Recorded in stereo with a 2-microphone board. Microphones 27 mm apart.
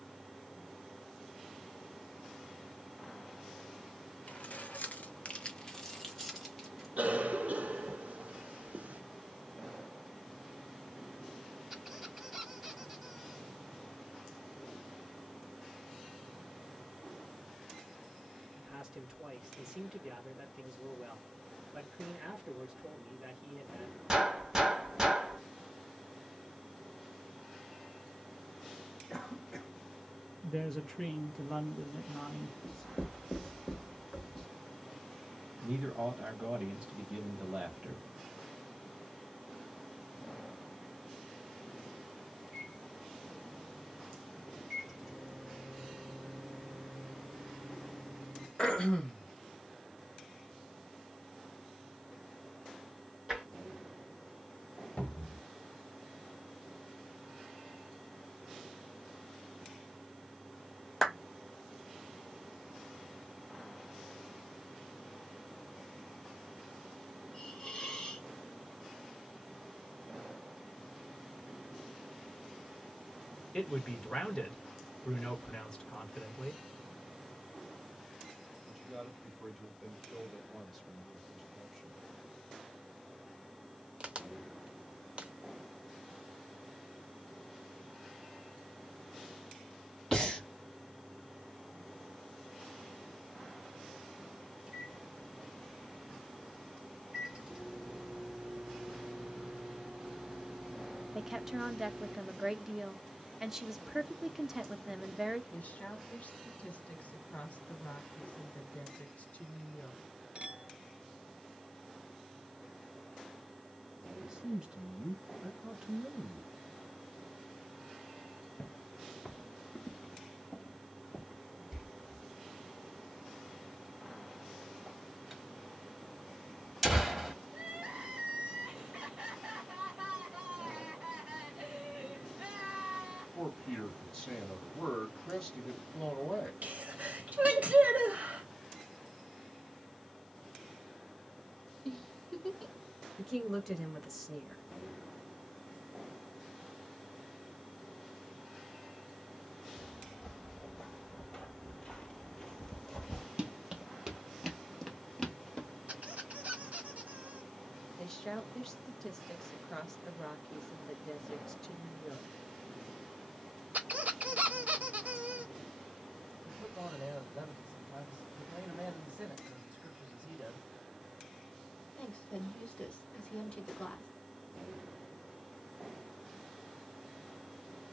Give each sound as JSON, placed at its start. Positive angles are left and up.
{"t": 4.3, "sound": "keys jangling", "side_deg": 60, "distance_m": 0.9}
{"t": 7.0, "sound": "a cough", "side_deg": -65, "distance_m": 0.5}
{"t": 11.7, "sound": "a squeak", "side_deg": -10, "distance_m": 0.8}
{"t": 18.6, "sound": "a man speaking", "side_deg": -20, "distance_m": 1.4}
{"t": 24.1, "sound": "a gunshot", "side_deg": -20, "distance_m": 1.2}
{"t": 29.1, "sound": "a cough", "side_deg": 10, "distance_m": 0.8}
{"t": 30.4, "sound": "a woman speaking", "side_deg": 15, "distance_m": 0.5}
{"t": 32.6, "sound": "writing", "side_deg": 5, "distance_m": 1.2}
{"t": 35.6, "sound": "a man speaking", "side_deg": -45, "distance_m": 1.0}
{"t": 42.5, "sound": "a microwave", "side_deg": -5, "distance_m": 1.0}
{"t": 48.6, "sound": "throat clearing", "side_deg": 25, "distance_m": 1.0}
{"t": 53.3, "sound": "tapping", "side_deg": -15, "distance_m": 1.6}
{"t": 55.0, "sound": "a cupboard door", "side_deg": 55, "distance_m": 0.9}
{"t": 61.0, "sound": "a clap", "side_deg": 5, "distance_m": 0.7}
{"t": 67.3, "sound": "a hiss", "side_deg": 25, "distance_m": 1.7}
{"t": 73.5, "sound": "a man speaking", "side_deg": 30, "distance_m": 1.2}
{"t": 78.7, "sound": "a man speaking", "side_deg": 0, "distance_m": 1.0}
{"t": 84.0, "sound": "a crack", "side_deg": -45, "distance_m": 0.8}
{"t": 90.1, "sound": "breathing", "side_deg": 25, "distance_m": 1.7}
{"t": 94.7, "sound": "a microwave", "side_deg": -15, "distance_m": 1.3}
{"t": 101.2, "sound": "a woman speaking", "side_deg": -15, "distance_m": 0.5}
{"t": 105.5, "sound": "a woman speaking", "side_deg": 65, "distance_m": 1.1}
{"t": 110.3, "sound": "a clink", "side_deg": -45, "distance_m": 0.8}
{"t": 114.2, "sound": "a man speaking", "side_deg": -20, "distance_m": 1.0}
{"t": 118.6, "sound": "footsteps", "side_deg": 35, "distance_m": 1.2}
{"t": 121.7, "sound": "a door slam", "side_deg": -5, "distance_m": 0.7}
{"t": 127.5, "sound": "crying", "side_deg": -35, "distance_m": 1.2}
{"t": 133.3, "sound": "a man speaking", "side_deg": 25, "distance_m": 1.7}
{"t": 136.6, "sound": "a sneeze", "side_deg": -60, "distance_m": 0.8}
{"t": 141.8, "sound": "a giggle", "side_deg": 15, "distance_m": 0.5}
{"t": 143.2, "sound": "a woman speaking", "side_deg": 5, "distance_m": 0.9}
{"t": 149.8, "sound": "footsteps", "side_deg": 20, "distance_m": 1.9}
{"t": 153.4, "sound": "running footsteps", "side_deg": -35, "distance_m": 1.3}
{"t": 155.9, "sound": "a squeak", "side_deg": -65, "distance_m": 0.8}
{"t": 158.0, "sound": "a woman speaking", "side_deg": 20, "distance_m": 0.7}
{"t": 163.7, "sound": "a squeak", "side_deg": -80, "distance_m": 0.6}
{"t": 166.4, "sound": "a man speaking", "side_deg": -30, "distance_m": 1.5}
{"t": 172.0, "sound": "a woman speaking", "side_deg": 40, "distance_m": 1.1}